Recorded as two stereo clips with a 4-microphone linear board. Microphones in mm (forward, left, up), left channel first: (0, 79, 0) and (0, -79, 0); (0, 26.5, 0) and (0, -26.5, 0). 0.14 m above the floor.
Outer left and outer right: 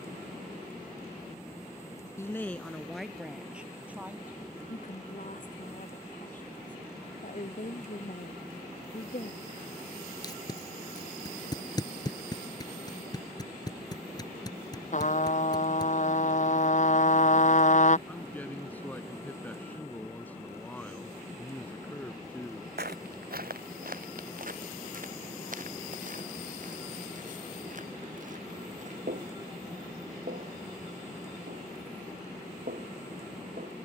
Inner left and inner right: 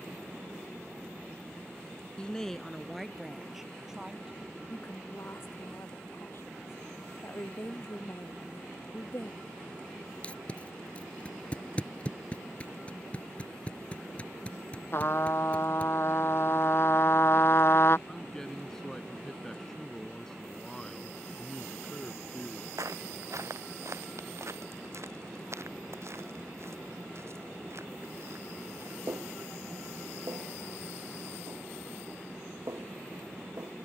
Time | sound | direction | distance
2.2 | a woman speaking | 20° left (ahead or behind) | ?
4.7 | a woman speaking | 55° left (ahead or behind) | ?
10.2 | tape being pulled | 25° left (ahead or behind) | ?
14.9 | a trumpet | 50° left (ahead or behind) | ?
18.1 | a man speaking | 10° left (ahead or behind) | ?
22.8 | footsteps | 85° right | ?
29.1 | a snare drum | 70° right (ahead or behind) | ?